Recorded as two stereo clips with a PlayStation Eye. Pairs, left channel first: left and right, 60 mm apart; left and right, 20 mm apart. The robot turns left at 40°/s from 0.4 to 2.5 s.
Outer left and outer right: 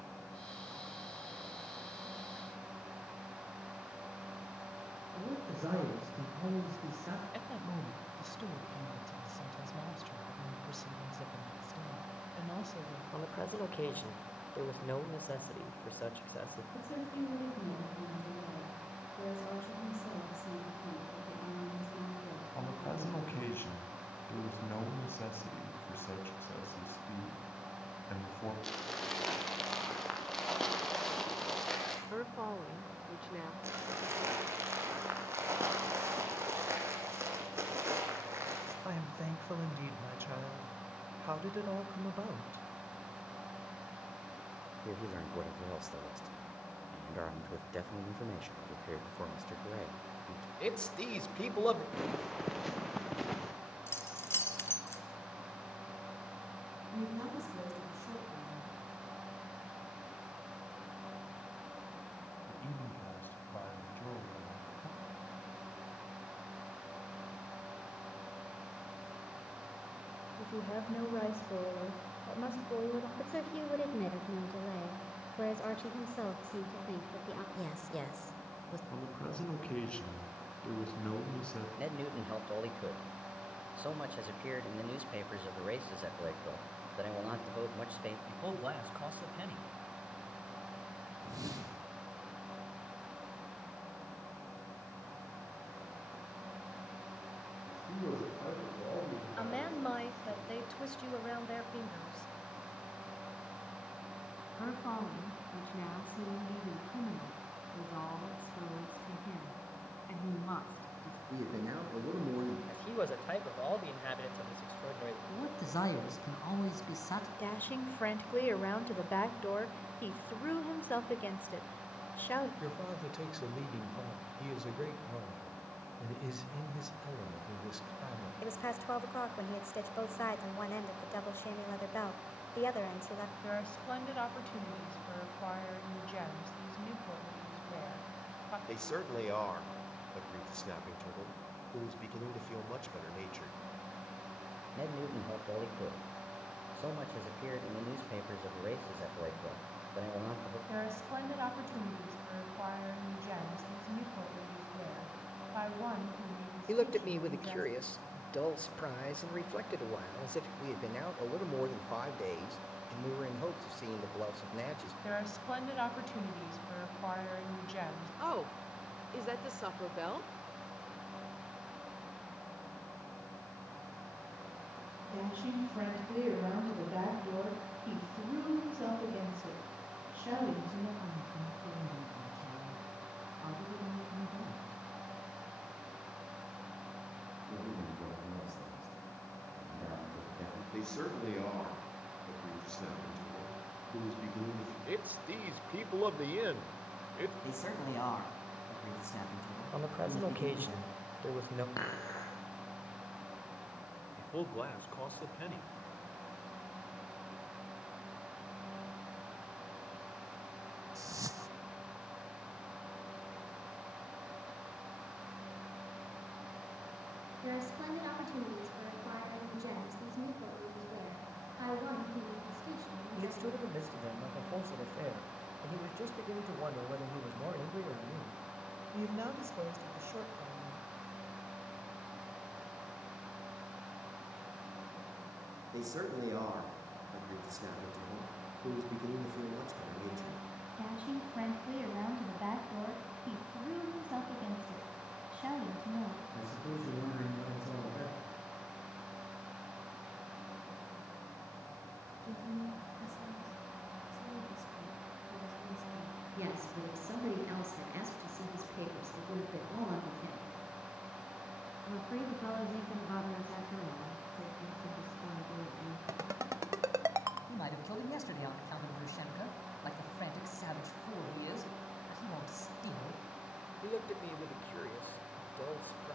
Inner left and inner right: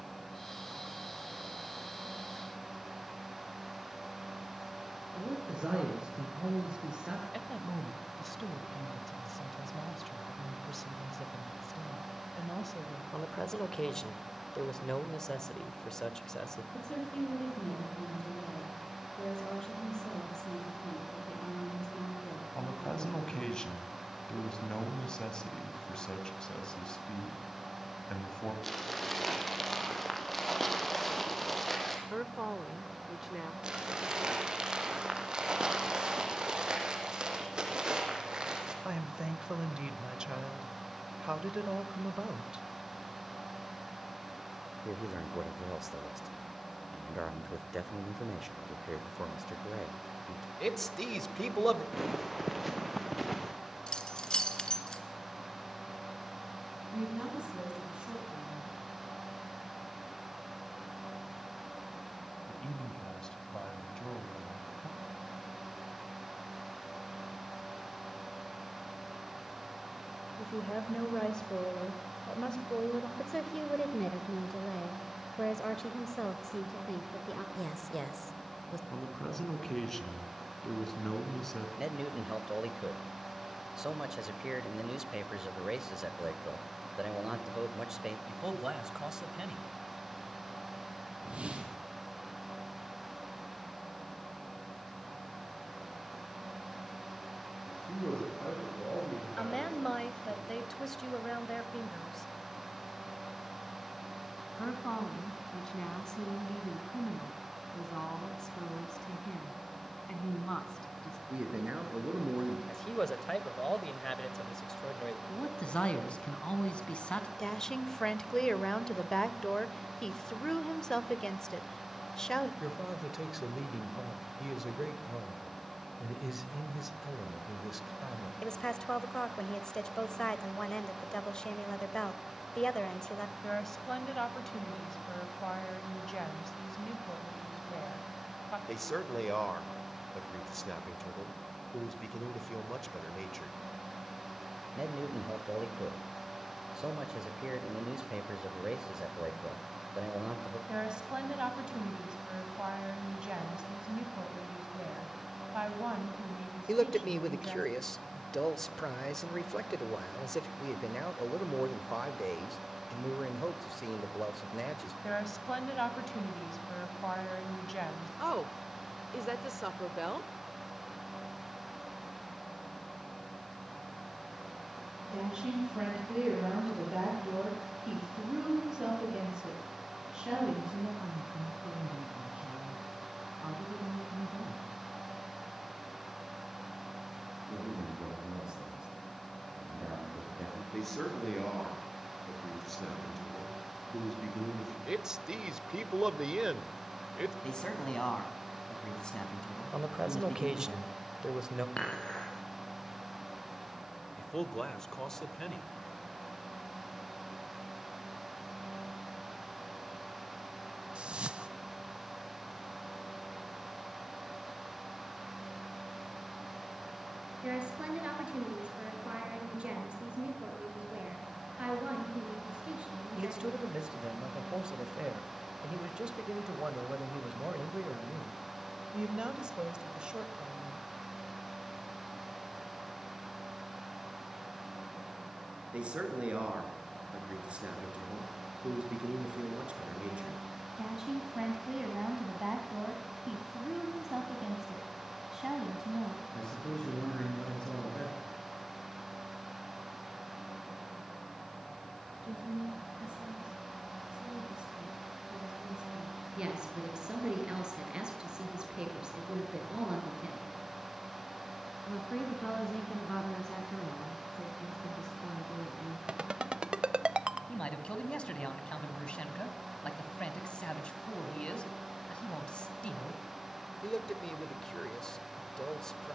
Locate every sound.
5.2 s a man speaking: 45° right (ahead or behind), 5.5 m
7.3 s a woman speaking: 5° left (ahead or behind), 1.6 m
13.1 s a man speaking: 30° left (ahead or behind), 1.4 m
16.7 s a woman speaking: 40° left (ahead or behind), 10 m
22.6 s a man speaking: 35° left (ahead or behind), 3 m
28.6 s crumpling: 5° left (ahead or behind), 4.5 m
32.1 s a woman speaking: 15° right (ahead or behind), 0.8 m
33.6 s crumpling: 50° right (ahead or behind), 5.5 m
38.9 s a woman speaking: 40° right (ahead or behind), 1.3 m
44.9 s a man speaking: 10° right (ahead or behind), 0.9 m
50.6 s a man speaking: 15° left (ahead or behind), 1.9 m
51.9 s footsteps: 5° right (ahead or behind), 2.5 m; by 53.5 s centre (ahead or behind), 4 m
53.9 s keys jangling: 40° left (ahead or behind), 3 m
56.9 s a woman speaking: 60° right (ahead or behind), 4 m
62.5 s a man speaking: 35° left (ahead or behind), 2 m
70.4 s a woman speaking: 40° left (ahead or behind), 1.5 m
73.2 s a woman speaking: 20° left (ahead or behind), 1.3 m
77.5 s a woman speaking: 10° left (ahead or behind), 1.6 m
78.9 s a man speaking: 20° left (ahead or behind), 4 m
81.8 s a man speaking: 25° right (ahead or behind), 1.2 m
88.3 s a man speaking: 25° right (ahead or behind), 1.8 m
91.2 s a whoosh: 85° right, 4 m
97.7 s a man speaking: 60° left (ahead or behind), 7.5 m
99.4 s a woman speaking: 15° left (ahead or behind), 1.6 m
104.6 s a woman speaking: 30° left (ahead or behind), 3 m
111.3 s a man speaking: 65° right (ahead or behind), 3.5 m
112.7 s a man speaking: 25° left (ahead or behind), 1.3 m
115.3 s a man speaking: 75° left (ahead or behind), 3 m
117.4 s a woman speaking: 30° left (ahead or behind), 1.2 m
122.6 s a man speaking: 10° right (ahead or behind), 1.7 m
128.4 s a woman speaking: 40° left (ahead or behind), 1.3 m
133.4 s a woman speaking: 20° left (ahead or behind), 2 m
138.7 s a man speaking: 15° left (ahead or behind), 1.6 m
144.8 s a man speaking: 35° right (ahead or behind), 1.6 m
150.7 s a woman speaking: 45° right (ahead or behind), 2.5 m
156.7 s a man speaking: 20° left (ahead or behind), 1.1 m
160.6 s a man speaking: centre (ahead or behind), 1.0 m
165.0 s a woman speaking: 5° left (ahead or behind), 2 m
168.2 s a woman speaking: 15° right (ahead or behind), 0.9 m
175.1 s a woman speaking: 25° right (ahead or behind), 9 m
181.0 s a woman speaking: 65° right (ahead or behind), 4 m
187.5 s a man speaking: 25° right (ahead or behind), 8 m
190.7 s a man speaking: 15° left (ahead or behind), 7 m
194.9 s a man speaking: 30° right (ahead or behind), 1.0 m
197.4 s a man speaking: 45° left (ahead or behind), 3 m
199.7 s a man speaking: 30° right (ahead or behind), 1.6 m
201.8 s dishes clattering: 80° left, 8.5 m
204.2 s a man speaking: 25° left (ahead or behind), 1.3 m
210.9 s a whoosh: 65° right (ahead or behind), 0.6 m
217.4 s a woman speaking: 80° right, 6 m
223.2 s a man speaking: 45° right (ahead or behind), 2.0 m
228.9 s a woman speaking: 45° right (ahead or behind), 2 m
235.7 s a man speaking: 75° right (ahead or behind), 6 m
240.8 s a woman speaking: 20° right (ahead or behind), 2.5 m
246.3 s a man speaking: 45° left (ahead or behind), 6 m
252.2 s a woman speaking: 65° right (ahead or behind), 5.5 m
256.4 s a woman speaking: 40° right (ahead or behind), 7.5 m
261.9 s a woman speaking: 25° left (ahead or behind), 3.5 m
266.1 s a ringtone: 60° right (ahead or behind), 0.9 m
267.5 s a man speaking: 65° left (ahead or behind), 3 m
273.8 s a man speaking: 30° left (ahead or behind), 1.5 m